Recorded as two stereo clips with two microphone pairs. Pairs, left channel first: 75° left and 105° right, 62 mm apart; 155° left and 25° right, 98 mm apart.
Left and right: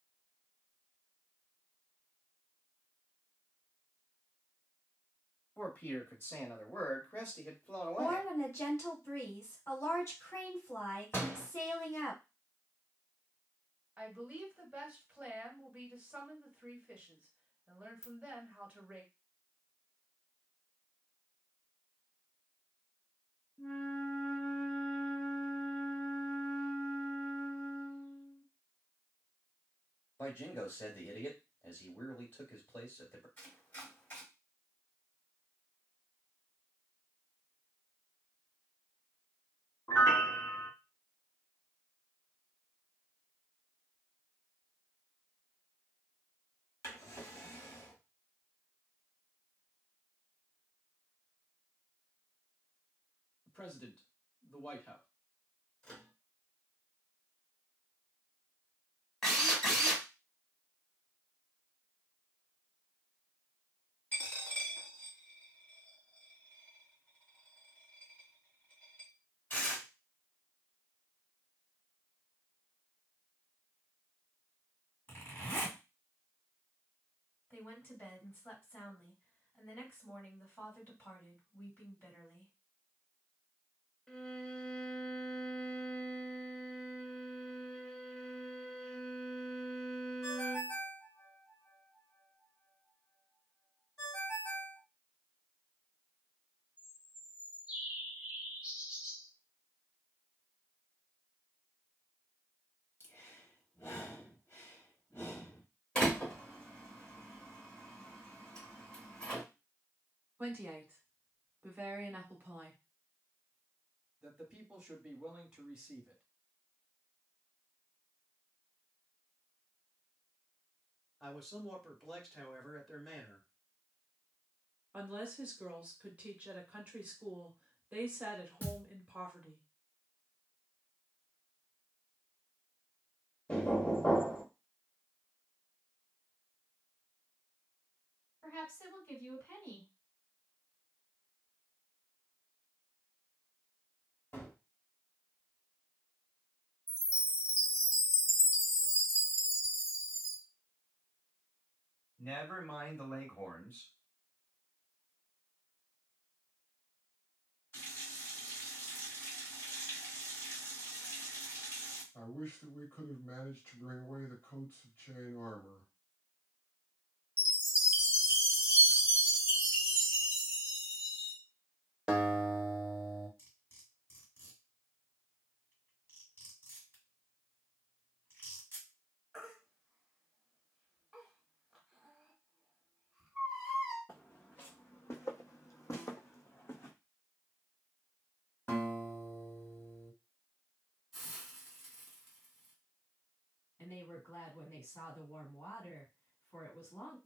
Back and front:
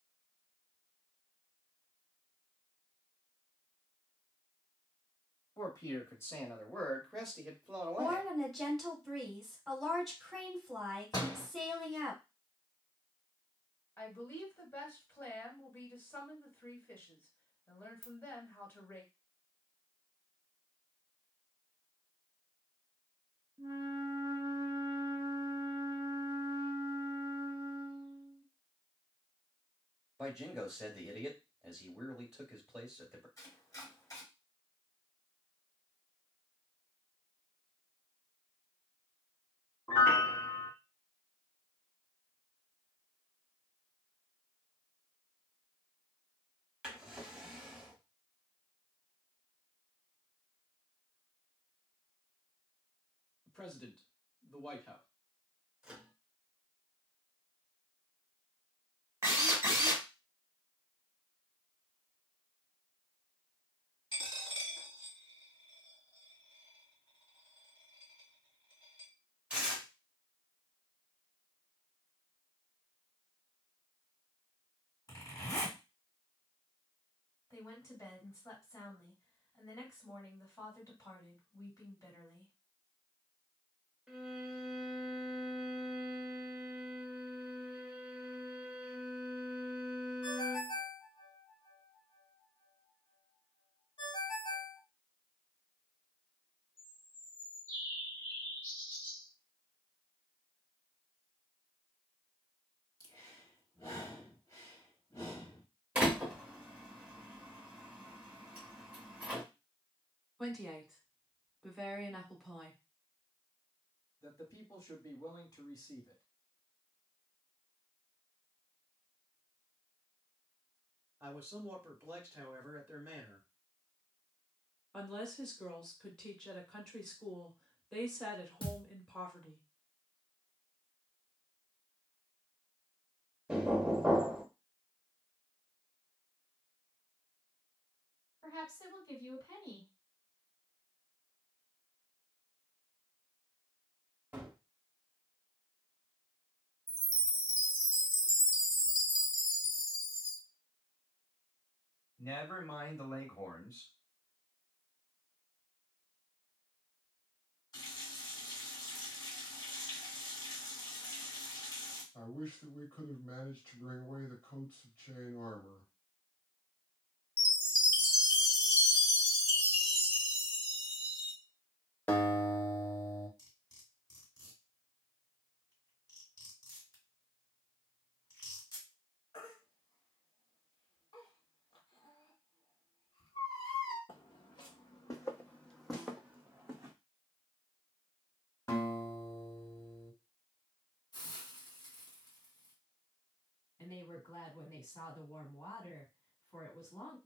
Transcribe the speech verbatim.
Before Peter could say another word, Cresty had flown away. Borne on a gentle breeze, a large crane fly came sailing up. I believe the best plan will be to summon the three fishes and learn from them how to raise. By Jingo, said the idiot, as he wearily took his place at the... President, the White House. They went to bed and slept soundly, and the next morning the father departed, weeping bitterly. twenty-eight. Bavarian apple pie. That the people should be willing to receive it. I was somewhat perplexed, however, at their manner. Unless his girls could teach at a country school, they sat at home in poverty. Perhaps they will give you a penny. Never mind the leghorns. I wish that we could have managed to bring away the coats of chain armor. And they were glad when they saw the warm water, for it was long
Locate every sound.
5.6 s a man speaking: 115° left, 1.3 m; by 8.3 s 15° left, 1.0 m
8.0 s a woman speaking: 65° left, 1.4 m
11.1 s a door slam: 115° left, 1.5 m
14.0 s a woman speaking: 165° right, 0.9 m
18.0 s a ringtone: 105° left, 1.4 m
23.6 s a flute: 5° left, 0.6 m
30.2 s a man speaking: 55° left, 1.3 m
33.4 s chopping: 120° left, 1.8 m
39.9 s a piano: 100° left, 1.4 m
46.8 s a drawer: 55° left, 0.9 m
53.5 s a man speaking: 80° left, 0.9 m
55.8 s a microwave: 40° left, 1.1 m
59.2 s a drill: 5° left, 1.0 m
64.1 s a dropped coin: 130° left, 1.4 m
69.5 s tearing paper: 45° left, 1.5 m
75.1 s a zipper: 110° left, 1.9 m
77.5 s a woman speaking: 115° left, 1.9 m
84.1 s a violin: 35° left, 0.5 m
90.2 s a ringtone: 150° left, 1.1 m
96.8 s a bird: 170° right, 1.4 m
103.0 s breathing: 110° left, 0.9 m
106.0 s a door slam: 30° left, 1.1 m
110.4 s a woman speaking: 110° right, 1.0 m
114.2 s a man speaking: 175° left, 1.2 m
121.2 s a man speaking: 10° right, 1.0 m
124.9 s a woman speaking: 130° right, 1.2 m
128.6 s a thud: 130° left, 1.2 m
133.5 s knocking: 40° left, 0.6 m
138.4 s a woman speaking: 115° left, 1.8 m
144.3 s a gunshot: 40° left, 1.0 m
146.9 s a chime: 105° left, 0.8 m
152.2 s a man speaking: 115° left, 1.8 m
157.7 s a running tap: 125° left, 1.5 m
162.1 s a man speaking: 90° left, 1.6 m
167.4 s a chime: 65° right, 1.0 m
172.1 s a guitar: 160° right, 0.9 m
173.4 s cutlery clinking: 120° left, 1.6 m
179.3 s a baby crying: 165° left, 0.9 m
184.1 s footsteps: 135° left, 1.1 m; by 186.9 s 30° left, 1.0 m
185.9 s a snare drum: 100° left, 1.6 m
188.7 s a guitar: 105° left, 2.0 m
191.1 s a hiss: 160° left, 1.7 m
193.8 s a woman speaking: 110° left, 1.9 m